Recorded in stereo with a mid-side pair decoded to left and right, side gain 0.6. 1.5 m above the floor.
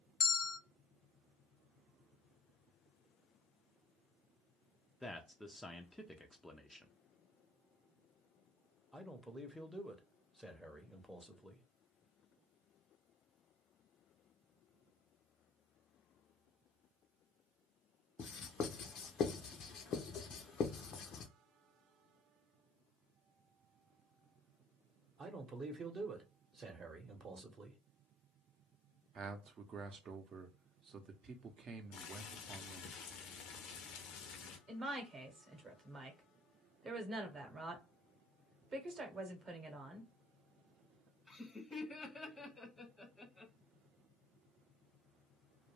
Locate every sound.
0.2 s a bell: 40° left, 0.8 m
5.0 s a man speaking: 10° left, 0.5 m
8.9 s a man speaking: straight ahead, 0.8 m
18.2 s writing: 50° left, 0.6 m
25.2 s a man speaking: 35° right, 0.9 m
29.1 s a man speaking: 40° right, 0.7 m
31.9 s boiling: 60° left, 0.7 m
34.7 s a woman speaking: 30° right, 1.0 m
41.3 s laughter: 20° left, 0.8 m